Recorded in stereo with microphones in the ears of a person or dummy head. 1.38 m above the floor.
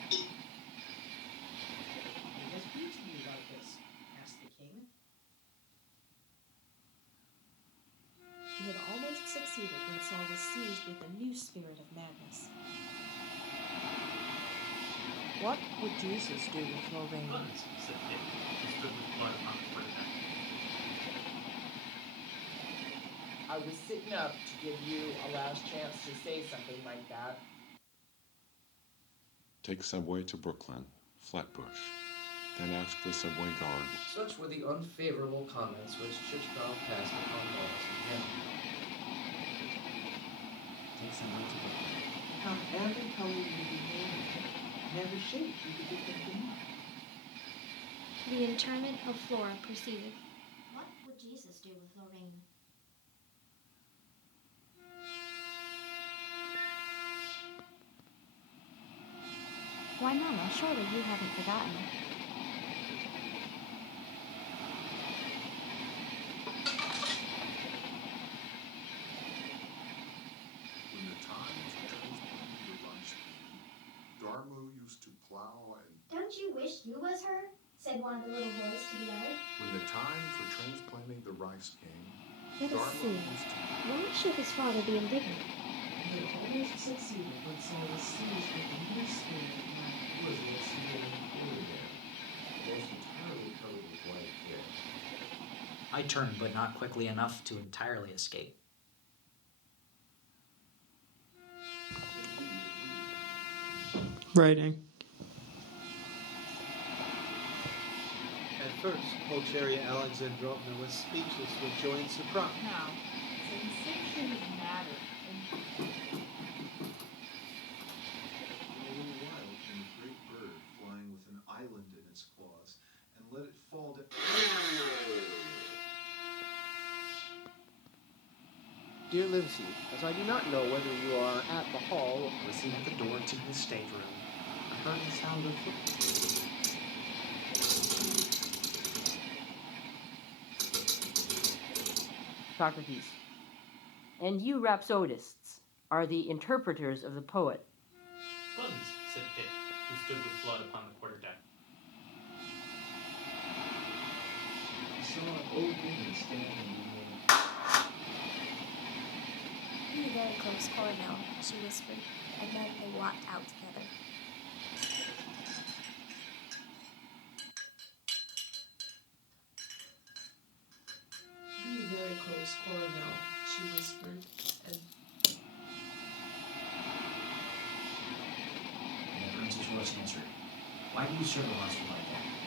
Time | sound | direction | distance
0.1 | a cowbell | 70° left (ahead or behind) | 3 m
2.4 | a man speaking | 50° right (ahead or behind) | 7 m
8.6 | a woman speaking | 30° right (ahead or behind) | 1.1 m
15.4 | a woman speaking | 10° right (ahead or behind) | 0.7 m
17.3 | a man speaking | 85° right | 6.5 m
23.5 | a woman speaking | 5° right (ahead or behind) | 2.5 m
29.6 | a man speaking | 30° left (ahead or behind) | 0.5 m
34.1 | a man speaking | 60° right (ahead or behind) | 4 m
41.0 | a man speaking | 65° left (ahead or behind) | 4 m
42.3 | a woman speaking | 20° left (ahead or behind) | 3 m
48.3 | a woman speaking | 55° right (ahead or behind) | 1.0 m
50.7 | a woman speaking | 60° right (ahead or behind) | 8.5 m
56.4 | a microwave | 70° right (ahead or behind) | 8 m
60.0 | a woman speaking | 40° left (ahead or behind) | 0.5 m
66.5 | crumpling | centre (ahead or behind) | 1.9 m
70.9 | a man speaking | 70° right (ahead or behind) | 2.5 m
76.1 | a woman speaking | 65° right (ahead or behind) | 6.5 m
79.6 | a man speaking | 60° left (ahead or behind) | 2.5 m
82.6 | a woman speaking | 30° right (ahead or behind) | 0.7 m
86.0 | a woman speaking | 85° right | 6 m
90.1 | a man speaking | 80° right | 4 m
95.9 | a man speaking | 65° left (ahead or behind) | 1.7 m
101.9 | writing | 70° right (ahead or behind) | 0.5 m
108.6 | a man speaking | 15° right (ahead or behind) | 1.8 m
112.6 | a woman speaking | 10° right (ahead or behind) | 2 m
115.5 | knocking | 85° left | 4 m
118.7 | a man speaking | 55° right (ahead or behind) | 7.5 m
124.1 | a blender | 65° right (ahead or behind) | 8 m
129.1 | a man speaking | 20° left (ahead or behind) | 0.7 m
132.4 | a man speaking | 45° left (ahead or behind) | 1.8 m
135.9 | a camera shutter | 80° right | 4.5 m
142.6 | a man speaking | 15° left (ahead or behind) | 0.5 m
148.6 | a man speaking | 35° right (ahead or behind) | 2.5 m
155.0 | a man speaking | 65° right (ahead or behind) | 8 m
157.3 | a clap | 60° left (ahead or behind) | 2.5 m
159.9 | a woman speaking | 65° left (ahead or behind) | 1.0 m
164.8 | a clink | 85° right | 3 m
171.6 | a woman speaking | 70° right (ahead or behind) | 6.5 m
173.8 | scissors | 30° left (ahead or behind) | 1.4 m
179.1 | a man speaking | 75° right (ahead or behind) | 6.5 m